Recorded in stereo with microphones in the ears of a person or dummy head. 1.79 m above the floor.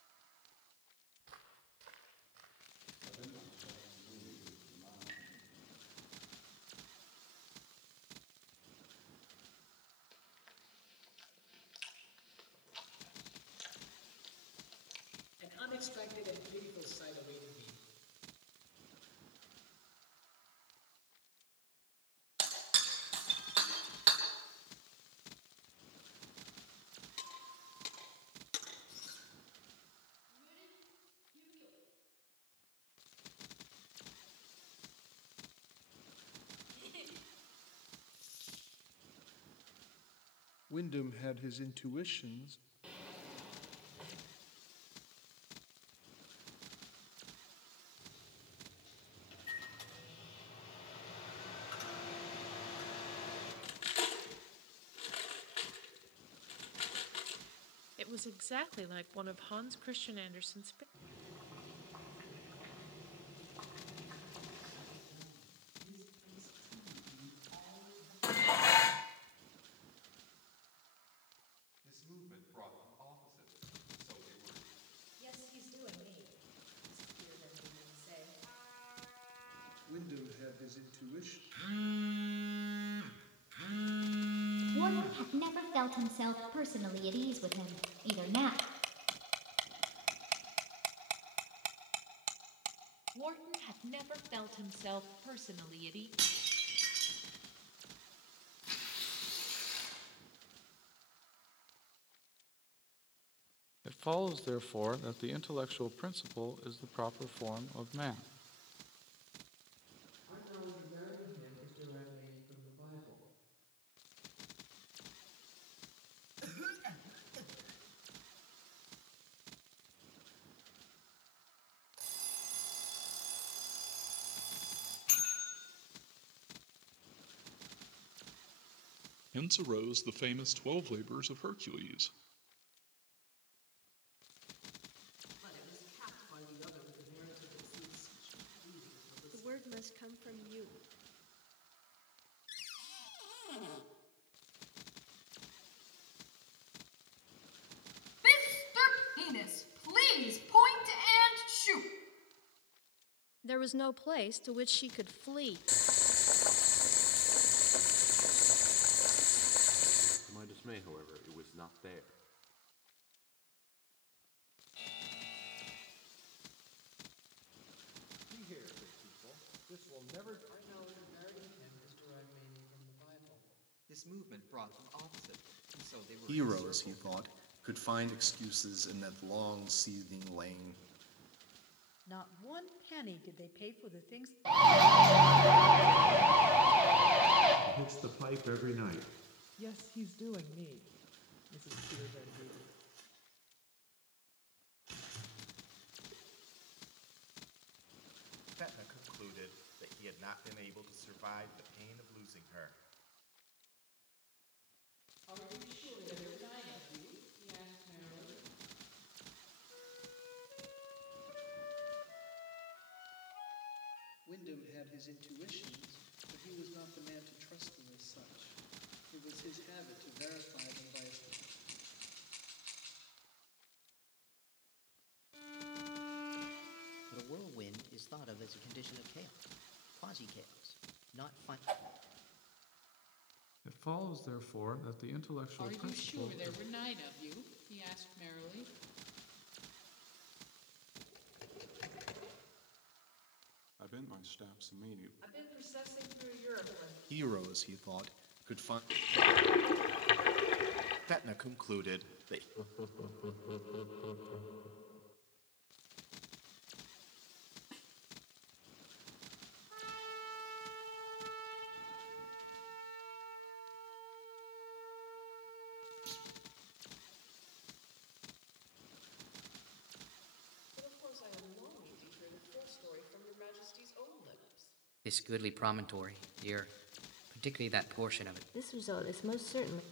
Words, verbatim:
An unexpected and beautiful sight awaited me. Wyndham had his intuitions. It was exactly like one of Hans Christian Andersen's pictures. This movement brought them opposites, so they were. Yes, he's doing me. It's clear that he didn't say. Wyndham had his intuition. Warlock had never felt himself personally at ease with him, either now. Wharton had never felt himself personally at ease. It follows, therefore, that the intellectual principle is the proper form of man. Our knowledge regarding him is directly from the Bible. Hence arose the famous twelve labors of Hercules. But it was capped by the other with the narrative that sees such beauty. The word must come from you. Mister Penis, please point and shoot. There was no place to which she could flee. To my dismay, however, it was not there. See here, good people. This will never... Our knowledge regarding him is derived mainly from the Bible. This movement brought them opposite, and so they were... Heroes, he thought, could find excuses in that long, seething lane. Not one penny did they pay for the things... He hits the pipe every night. Yes, he's doing me. Missus Peter Van Dusen. Fetna concluded that he had not been able to survive the pain of losing her. Are you sure that they're dying of you? He asked merrily. Wyndham had his intuitions, but he was not the man to trust them as such. It was his habit to verify them by his... But a whirlwind is thought of as a condition of chaos, quasi-chaos, not fun. It follows, therefore, that the intellectual Are principle... Are you sure there were nine of you? He asked merrily. I bent my steps immediately. I've been processing through Europe. Heroes, he thought, could find... Fetna concluded that... This goodly promontory, here, particularly that portion of it. This result is most certainly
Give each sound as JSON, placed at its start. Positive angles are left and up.
{"t": 1.2, "sound": "footsteps", "side_deg": -55, "distance_m": 3.0}
{"t": 3.0, "sound": "a man speaking", "side_deg": -10, "distance_m": 9.0}
{"t": 5.1, "sound": "tapping", "side_deg": -35, "distance_m": 5.0}
{"t": 10.1, "sound": "chewing", "side_deg": -5, "distance_m": 3.5}
{"t": 15.4, "sound": "a man speaking", "side_deg": 80, "distance_m": 7.0}
{"t": 22.4, "sound": "breaking glass", "side_deg": -35, "distance_m": 3.5}
{"t": 27.2, "sound": "breaking glass", "side_deg": 45, "distance_m": 7.5}
{"t": 30.3, "sound": "a child speaking", "side_deg": -60, "distance_m": 8.5}
{"t": 36.7, "sound": "a giggle", "side_deg": -25, "distance_m": 1.8}
{"t": 38.1, "sound": "a dropped coin", "side_deg": 65, "distance_m": 6.5}
{"t": 40.7, "sound": "a man speaking", "side_deg": 30, "distance_m": 0.6}
{"t": 42.8, "sound": "a drawer", "side_deg": -5, "distance_m": 3.5}
{"t": 48.0, "sound": "a microwave", "side_deg": 30, "distance_m": 9.5}
{"t": 53.6, "sound": "cutlery clinking", "side_deg": 35, "distance_m": 2.0}
{"t": 58.0, "sound": "a woman speaking", "side_deg": -40, "distance_m": 0.6}
{"t": 60.9, "sound": "boiling", "side_deg": -15, "distance_m": 6.0}
{"t": 65.1, "sound": "a man speaking", "side_deg": -85, "distance_m": 9.5}
{"t": 68.2, "sound": "dishes clattering", "side_deg": 20, "distance_m": 0.9}
{"t": 71.8, "sound": "a woman speaking", "side_deg": -15, "distance_m": 9.0}
{"t": 73.6, "sound": "a thud", "side_deg": -30, "distance_m": 10.0}
{"t": 75.2, "sound": "a woman speaking", "side_deg": -45, "distance_m": 6.5}
{"t": 78.4, "sound": "a trumpet", "side_deg": 5, "distance_m": 6.5}
{"t": 79.9, "sound": "a man speaking", "side_deg": -70, "distance_m": 4.0}
{"t": 81.5, "sound": "a phone buzzing", "side_deg": -70, "distance_m": 2.0}
{"t": 84.7, "sound": "a woman speaking", "side_deg": -70, "distance_m": 2.0}
{"t": 87.5, "sound": "cutlery clinking", "side_deg": -40, "distance_m": 1.6}
{"t": 93.2, "sound": "a woman speaking", "side_deg": -40, "distance_m": 2.5}
{"t": 96.2, "sound": "dishes clattering", "side_deg": -70, "distance_m": 4.0}
{"t": 98.6, "sound": "tearing paper", "side_deg": 5, "distance_m": 8.0}
{"t": 103.8, "sound": "a man speaking", "side_deg": 0, "distance_m": 0.6}
{"t": 110.3, "sound": "a woman speaking", "side_deg": -75, "distance_m": 8.5}
{"t": 116.4, "sound": "a cough", "side_deg": -60, "distance_m": 1.7}
{"t": 122.0, "sound": "an alarm clock", "side_deg": -75, "distance_m": 4.0}
{"t": 125.1, "sound": "a bell", "side_deg": 75, "distance_m": 3.5}
{"t": 129.3, "sound": "a man speaking", "side_deg": -50, "distance_m": 0.6}
{"t": 135.4, "sound": "a woman speaking", "side_deg": 80, "distance_m": 6.5}
{"t": 139.3, "sound": "a woman speaking", "side_deg": -65, "distance_m": 1.2}
{"t": 142.5, "sound": "a cupboard door", "side_deg": 45, "distance_m": 1.6}
{"t": 148.2, "sound": "a shout", "side_deg": 75, "distance_m": 2.0}
{"t": 153.4, "sound": "a woman speaking", "side_deg": 60, "distance_m": 0.5}
{"t": 155.7, "sound": "boiling", "side_deg": 50, "distance_m": 1.6}
{"t": 160.3, "sound": "a man speaking", "side_deg": -5, "distance_m": 0.7}
{"t": 164.8, "sound": "a buzzer", "side_deg": 60, "distance_m": 2.5}
{"t": 168.3, "sound": "a man speaking", "side_deg": -15, "distance_m": 2.5}
{"t": 170.5, "sound": "a woman speaking", "side_deg": 65, "distance_m": 7.0}
{"t": 173.9, "sound": "a woman speaking", "side_deg": -65, "distance_m": 2.0}
{"t": 176.3, "sound": "a man speaking", "side_deg": -80, "distance_m": 1.3}
{"t": 182.1, "sound": "a woman speaking", "side_deg": 15, "distance_m": 1.4}
{"t": 184.4, "sound": "a siren", "side_deg": -25, "distance_m": 4.0}
{"t": 187.7, "sound": "a man speaking", "side_deg": -55, "distance_m": 1.9}
{"t": 189.6, "sound": "a woman speaking", "side_deg": 10, "distance_m": 1.2}
{"t": 191.7, "sound": "a splash", "side_deg": -80, "distance_m": 4.5}
{"t": 198.6, "sound": "a man speaking", "side_deg": -60, "distance_m": 1.5}
{"t": 205.3, "sound": "a woman speaking", "side_deg": 5, "distance_m": 9.5}
{"t": 209.7, "sound": "a flute", "side_deg": 55, "distance_m": 3.0}
{"t": 214.3, "sound": "a man speaking", "side_deg": 50, "distance_m": 4.0}
{"t": 220.2, "sound": "scissors", "side_deg": -10, "distance_m": 10.0}
{"t": 225.3, "sound": "a violin", "side_deg": -25, "distance_m": 10.0}
{"t": 227.1, "sound": "a man speaking", "side_deg": 55, "distance_m": 1.2}
{"t": 231.7, "sound": "a whoosh", "side_deg": -40, "distance_m": 1.3}
{"t": 233.7, "sound": "a man speaking", "side_deg": 65, "distance_m": 1.4}
{"t": 235.6, "sound": "a woman speaking", "side_deg": 40, "distance_m": 3.0}
{"t": 241.0, "sound": "typing on a keyboard", "side_deg": 75, "distance_m": 4.5}
{"t": 243.8, "sound": "a man speaking", "side_deg": -65, "distance_m": 1.4}
{"t": 245.2, "sound": "a woman speaking", "side_deg": -85, "distance_m": 7.5}
{"t": 247.1, "sound": "a man speaking", "side_deg": -60, "distance_m": 0.8}
{"t": 248.9, "sound": "a toilet flushing", "side_deg": 30, "distance_m": 1.6}
{"t": 251.1, "sound": "a man speaking", "side_deg": -60, "distance_m": 0.8}
{"t": 252.6, "sound": "laughter", "side_deg": 30, "distance_m": 1.4}
{"t": 257.7, "sound": "a snare drum", "side_deg": -5, "distance_m": 1.4}
{"t": 259.7, "sound": "a trumpet", "side_deg": -80, "distance_m": 6.0}
{"t": 266.1, "sound": "a clunk", "side_deg": -55, "distance_m": 2.5}
{"t": 270.8, "sound": "a woman speaking", "side_deg": 85, "distance_m": 7.0}
{"t": 275.1, "sound": "a man speaking", "side_deg": -50, "distance_m": 0.8}
{"t": 278.5, "sound": "a woman speaking", "side_deg": 25, "distance_m": 0.7}